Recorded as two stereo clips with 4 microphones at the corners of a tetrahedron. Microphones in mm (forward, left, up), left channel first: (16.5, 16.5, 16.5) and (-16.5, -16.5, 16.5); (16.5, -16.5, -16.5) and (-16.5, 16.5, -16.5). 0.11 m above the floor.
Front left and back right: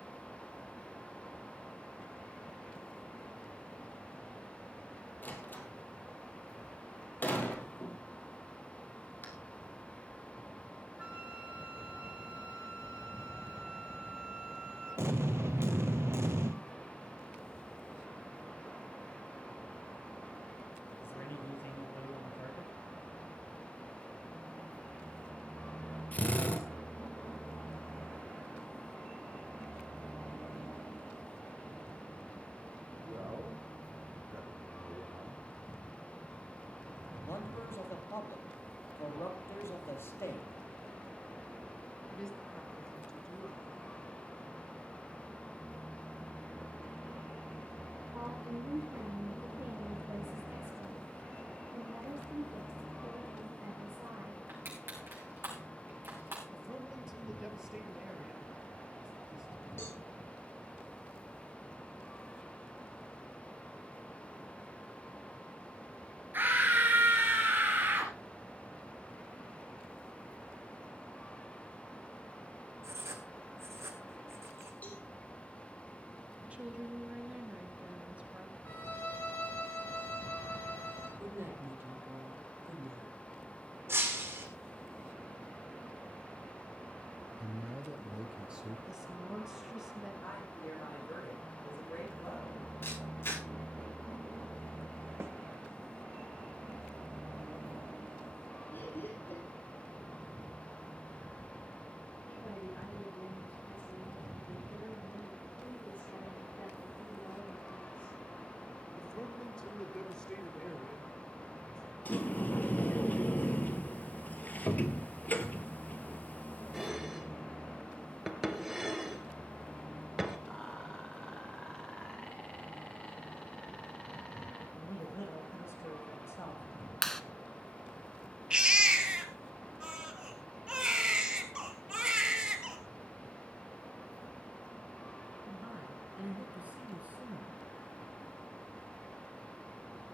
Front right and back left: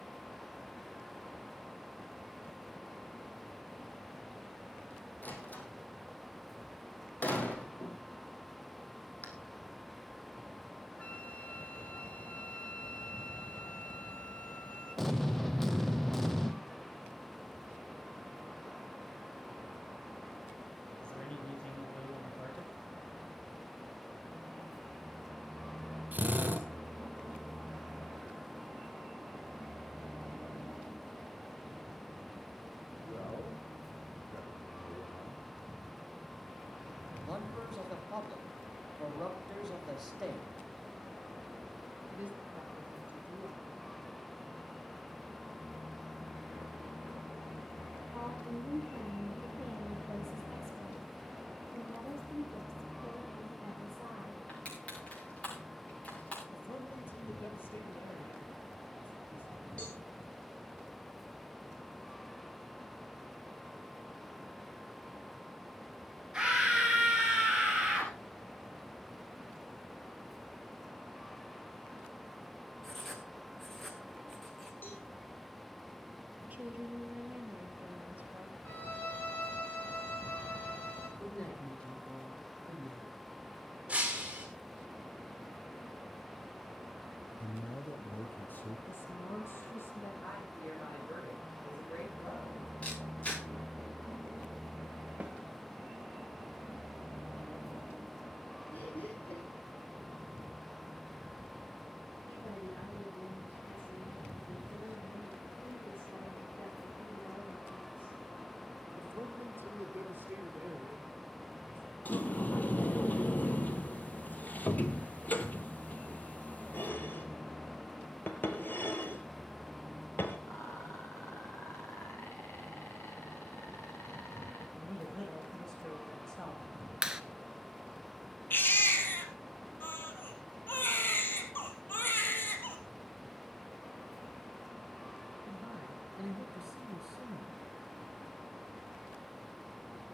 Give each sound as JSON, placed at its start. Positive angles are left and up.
{"t": 5.2, "sound": "a door slam", "azimuth_deg": 0, "distance_m": 3.0}
{"t": 11.0, "sound": "a flute", "azimuth_deg": -80, "distance_m": 1.7}
{"t": 15.0, "sound": "an explosion", "azimuth_deg": -130, "distance_m": 1.2}
{"t": 21.0, "sound": "a man speaking", "azimuth_deg": 20, "distance_m": 3.0}
{"t": 26.1, "sound": "a drill", "azimuth_deg": 90, "distance_m": 1.8}
{"t": 33.0, "sound": "a man speaking", "azimuth_deg": -120, "distance_m": 6.5}
{"t": 37.3, "sound": "a man speaking", "azimuth_deg": 45, "distance_m": 3.0}
{"t": 42.1, "sound": "a woman speaking", "azimuth_deg": 110, "distance_m": 1.4}
{"t": 48.1, "sound": "a woman speaking", "azimuth_deg": -135, "distance_m": 2.0}
{"t": 54.5, "sound": "crushing", "azimuth_deg": -100, "distance_m": 7.0}
{"t": 56.5, "sound": "a man speaking", "azimuth_deg": -65, "distance_m": 3.0}
{"t": 59.8, "sound": "a cowbell", "azimuth_deg": 20, "distance_m": 6.5}
{"t": 66.3, "sound": "a scream", "azimuth_deg": -155, "distance_m": 2.5}
{"t": 72.8, "sound": "writing", "azimuth_deg": -130, "distance_m": 2.0}
{"t": 74.8, "sound": "a cowbell", "azimuth_deg": -5, "distance_m": 5.0}
{"t": 76.4, "sound": "a woman speaking", "azimuth_deg": 180, "distance_m": 1.8}
{"t": 78.7, "sound": "a violin", "azimuth_deg": 10, "distance_m": 3.5}
{"t": 81.2, "sound": "a woman speaking", "azimuth_deg": -110, "distance_m": 3.5}
{"t": 83.9, "sound": "breaking glass", "azimuth_deg": -160, "distance_m": 3.0}
{"t": 87.4, "sound": "a man speaking", "azimuth_deg": -70, "distance_m": 1.9}
{"t": 88.9, "sound": "a woman speaking", "azimuth_deg": -60, "distance_m": 3.5}
{"t": 90.2, "sound": "a woman speaking", "azimuth_deg": 5, "distance_m": 7.5}
{"t": 92.8, "sound": "a camera shutter", "azimuth_deg": 15, "distance_m": 9.0}
{"t": 95.2, "sound": "a snare drum", "azimuth_deg": -160, "distance_m": 1.4}
{"t": 98.7, "sound": "laughter", "azimuth_deg": 5, "distance_m": 4.5}
{"t": 102.2, "sound": "a woman speaking", "azimuth_deg": -10, "distance_m": 7.0}
{"t": 109.0, "sound": "a man speaking", "azimuth_deg": 105, "distance_m": 1.6}
{"t": 112.0, "sound": "a sliding door", "azimuth_deg": 0, "distance_m": 1.0}
{"t": 116.7, "sound": "dishes clattering", "azimuth_deg": -55, "distance_m": 1.5}
{"t": 120.5, "sound": "a rattle", "azimuth_deg": -25, "distance_m": 5.0}
{"t": 124.8, "sound": "a man speaking", "azimuth_deg": 30, "distance_m": 4.5}
{"t": 127.0, "sound": "a clap", "azimuth_deg": 100, "distance_m": 0.9}
{"t": 128.5, "sound": "a baby crying", "azimuth_deg": -70, "distance_m": 1.8}
{"t": 135.5, "sound": "a man speaking", "azimuth_deg": -145, "distance_m": 2.0}